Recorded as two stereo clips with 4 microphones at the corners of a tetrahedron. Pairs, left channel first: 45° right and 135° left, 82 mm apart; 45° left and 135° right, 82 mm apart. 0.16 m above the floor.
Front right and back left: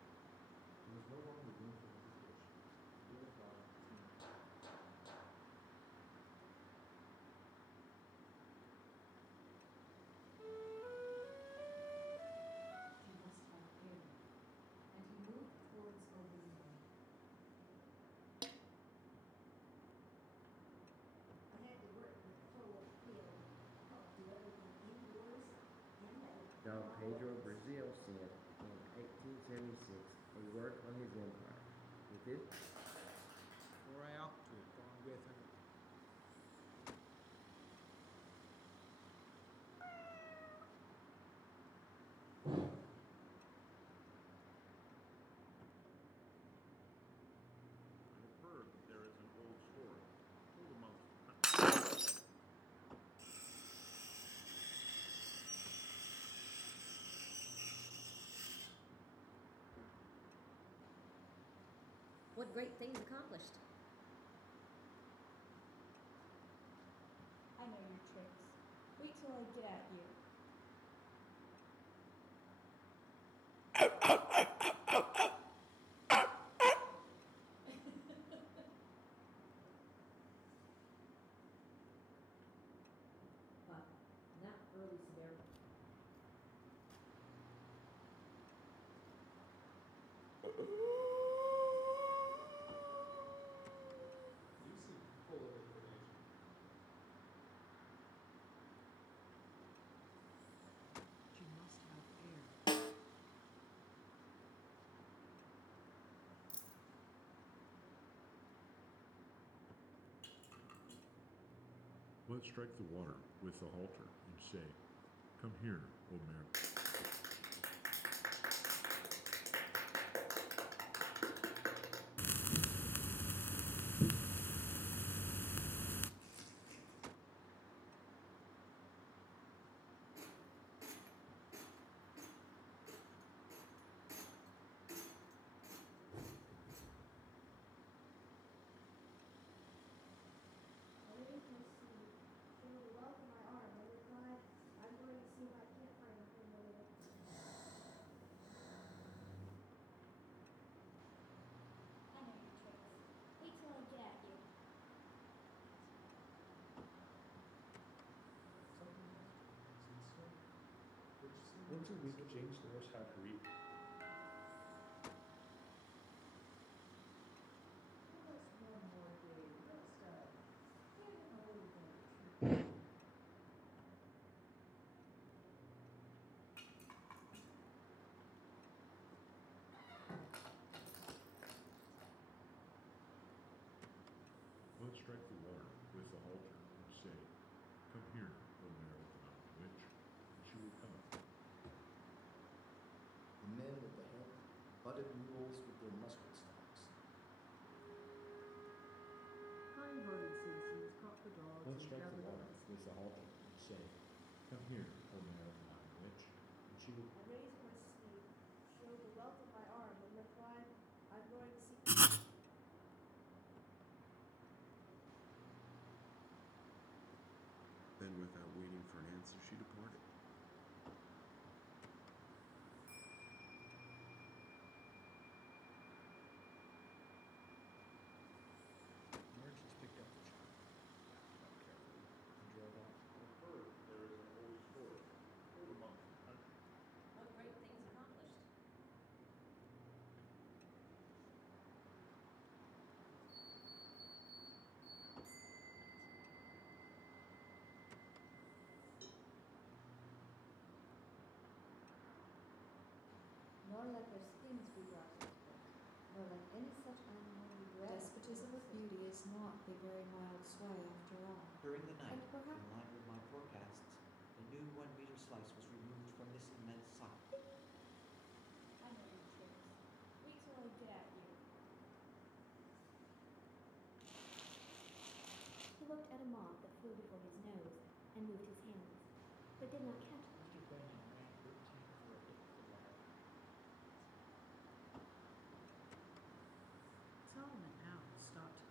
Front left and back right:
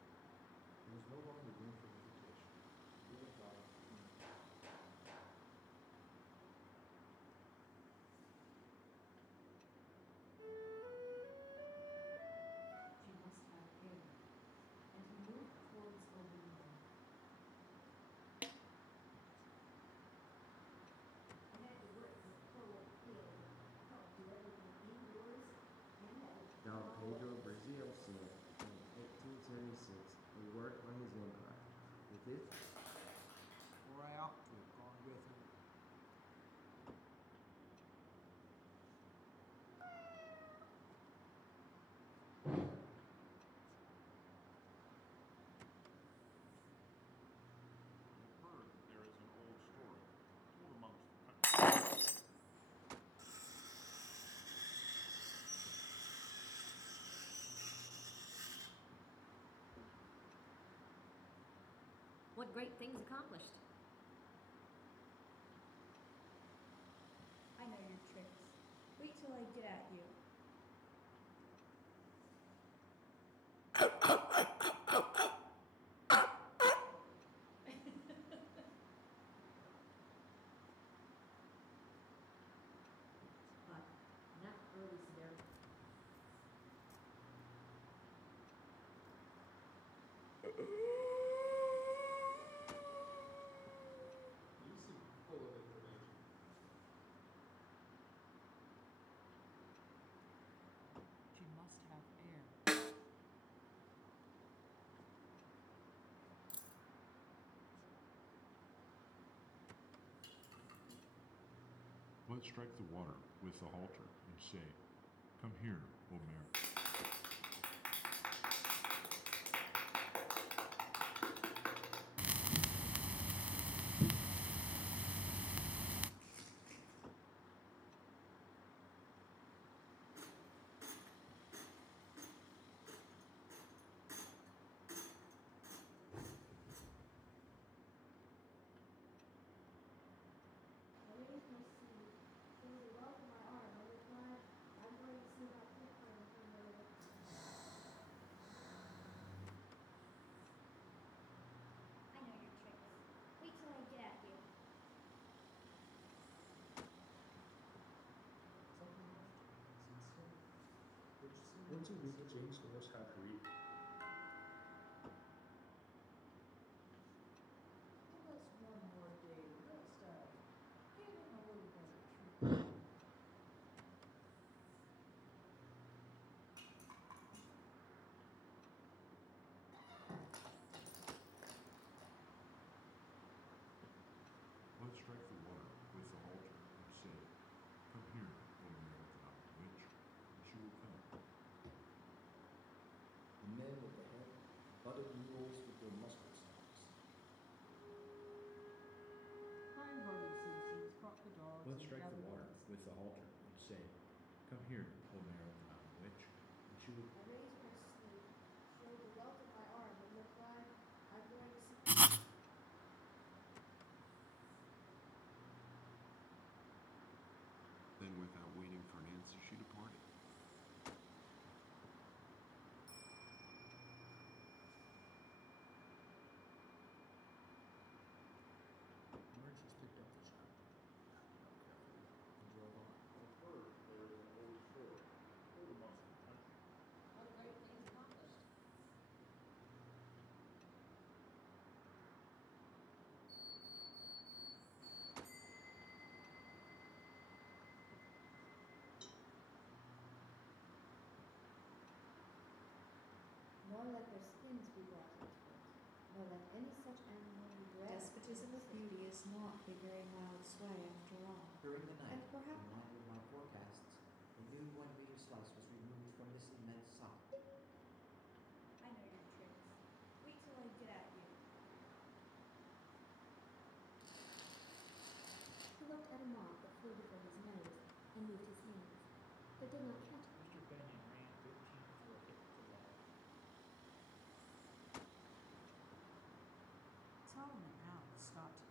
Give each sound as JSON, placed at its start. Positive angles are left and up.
{"t": 0.9, "sound": "a man speaking", "azimuth_deg": 140, "distance_m": 6.5}
{"t": 4.2, "sound": "a gunshot", "azimuth_deg": -65, "distance_m": 3.0}
{"t": 10.4, "sound": "a flute", "azimuth_deg": -160, "distance_m": 1.6}
{"t": 13.0, "sound": "a woman speaking", "azimuth_deg": 105, "distance_m": 8.5}
{"t": 18.4, "sound": "a snare drum", "azimuth_deg": 155, "distance_m": 1.2}
{"t": 21.5, "sound": "a woman speaking", "azimuth_deg": 115, "distance_m": 7.5}
{"t": 26.6, "sound": "a man speaking", "azimuth_deg": 75, "distance_m": 1.7}
{"t": 32.5, "sound": "a clap", "azimuth_deg": 105, "distance_m": 6.5}
{"t": 33.9, "sound": "a woman speaking", "azimuth_deg": -145, "distance_m": 1.3}
{"t": 39.8, "sound": "a cat meowing", "azimuth_deg": -95, "distance_m": 1.9}
{"t": 42.4, "sound": "a thud", "azimuth_deg": 150, "distance_m": 6.5}
{"t": 48.1, "sound": "a man speaking", "azimuth_deg": 160, "distance_m": 1.1}
{"t": 51.4, "sound": "breaking glass", "azimuth_deg": 65, "distance_m": 0.6}
{"t": 53.2, "sound": "cutlery clinking", "azimuth_deg": -175, "distance_m": 2.0}
{"t": 59.7, "sound": "knocking", "azimuth_deg": -20, "distance_m": 6.5}
{"t": 62.4, "sound": "a woman speaking", "azimuth_deg": 105, "distance_m": 1.6}
{"t": 67.6, "sound": "a woman speaking", "azimuth_deg": -5, "distance_m": 3.0}
{"t": 73.7, "sound": "a dog barking", "azimuth_deg": 35, "distance_m": 0.8}
{"t": 77.7, "sound": "a giggle", "azimuth_deg": 125, "distance_m": 6.0}
{"t": 83.7, "sound": "a woman speaking", "azimuth_deg": -50, "distance_m": 3.0}
{"t": 85.4, "sound": "keys jangling", "azimuth_deg": 25, "distance_m": 1.3}
{"t": 90.4, "sound": "breathing", "azimuth_deg": 105, "distance_m": 1.1}
{"t": 94.6, "sound": "a man speaking", "azimuth_deg": -30, "distance_m": 10.0}
{"t": 101.3, "sound": "a woman speaking", "azimuth_deg": -100, "distance_m": 1.1}
{"t": 102.7, "sound": "a snare drum", "azimuth_deg": -50, "distance_m": 0.9}
{"t": 106.5, "sound": "a dropped coin", "azimuth_deg": -120, "distance_m": 1.5}
{"t": 110.2, "sound": "a rattle", "azimuth_deg": -105, "distance_m": 3.5}
{"t": 112.3, "sound": "a man speaking", "azimuth_deg": 170, "distance_m": 1.1}
{"t": 116.5, "sound": "a clap", "azimuth_deg": 110, "distance_m": 1.7}
{"t": 122.2, "sound": "a thud", "azimuth_deg": -75, "distance_m": 0.5}
{"t": 126.2, "sound": "crumpling", "azimuth_deg": -30, "distance_m": 6.0}
{"t": 130.2, "sound": "a rattle", "azimuth_deg": 175, "distance_m": 3.0}
{"t": 136.1, "sound": "a bird", "azimuth_deg": 150, "distance_m": 8.5}
{"t": 141.0, "sound": "a woman speaking", "azimuth_deg": 85, "distance_m": 9.5}
{"t": 147.0, "sound": "breathing", "azimuth_deg": -45, "distance_m": 9.0}
{"t": 152.1, "sound": "a woman speaking", "azimuth_deg": -30, "distance_m": 4.0}
{"t": 158.7, "sound": "a man speaking", "azimuth_deg": 175, "distance_m": 5.0}
{"t": 161.7, "sound": "a man speaking", "azimuth_deg": 25, "distance_m": 3.0}
{"t": 163.4, "sound": "a doorbell", "azimuth_deg": 180, "distance_m": 3.0}
{"t": 168.1, "sound": "a woman speaking", "azimuth_deg": 140, "distance_m": 6.5}
{"t": 172.4, "sound": "a thud", "azimuth_deg": -140, "distance_m": 1.0}
{"t": 176.6, "sound": "a rattle", "azimuth_deg": -100, "distance_m": 5.0}
{"t": 179.7, "sound": "a squeak", "azimuth_deg": -95, "distance_m": 3.5}
{"t": 184.8, "sound": "a man speaking", "azimuth_deg": -100, "distance_m": 2.0}
{"t": 191.6, "sound": "a drawer", "azimuth_deg": -100, "distance_m": 1.4}
{"t": 193.4, "sound": "a man speaking", "azimuth_deg": -140, "distance_m": 4.0}
{"t": 197.6, "sound": "a flute", "azimuth_deg": 80, "distance_m": 8.0}
{"t": 199.7, "sound": "a woman speaking", "azimuth_deg": 170, "distance_m": 1.3}
{"t": 201.6, "sound": "a man speaking", "azimuth_deg": -20, "distance_m": 3.0}
{"t": 207.2, "sound": "a woman speaking", "azimuth_deg": 75, "distance_m": 4.5}
{"t": 211.9, "sound": "writing", "azimuth_deg": 170, "distance_m": 0.5}
{"t": 218.0, "sound": "a man speaking", "azimuth_deg": 170, "distance_m": 1.4}
{"t": 222.9, "sound": "a bell", "azimuth_deg": 65, "distance_m": 4.5}
{"t": 229.3, "sound": "a man speaking", "azimuth_deg": -130, "distance_m": 2.5}
{"t": 233.1, "sound": "a man speaking", "azimuth_deg": 45, "distance_m": 3.0}
{"t": 237.2, "sound": "a woman speaking", "azimuth_deg": 50, "distance_m": 8.0}
{"t": 243.3, "sound": "an alarm clock", "azimuth_deg": -110, "distance_m": 7.5}
{"t": 245.2, "sound": "a bell", "azimuth_deg": 135, "distance_m": 9.5}
{"t": 249.0, "sound": "a cowbell", "azimuth_deg": 160, "distance_m": 1.5}
{"t": 253.6, "sound": "a woman speaking", "azimuth_deg": -95, "distance_m": 4.5}
{"t": 257.8, "sound": "a woman speaking", "azimuth_deg": -80, "distance_m": 4.0}
{"t": 261.6, "sound": "a man speaking", "azimuth_deg": -130, "distance_m": 4.5}
{"t": 267.3, "sound": "a cowbell", "azimuth_deg": -105, "distance_m": 1.9}
{"t": 268.8, "sound": "a woman speaking", "azimuth_deg": 100, "distance_m": 4.0}
{"t": 274.0, "sound": "crumpling", "azimuth_deg": 35, "distance_m": 2.0}
{"t": 275.8, "sound": "a woman speaking", "azimuth_deg": 25, "distance_m": 3.0}
{"t": 280.4, "sound": "a man speaking", "azimuth_deg": 165, "distance_m": 4.0}
{"t": 287.3, "sound": "a woman speaking", "azimuth_deg": -170, "distance_m": 1.8}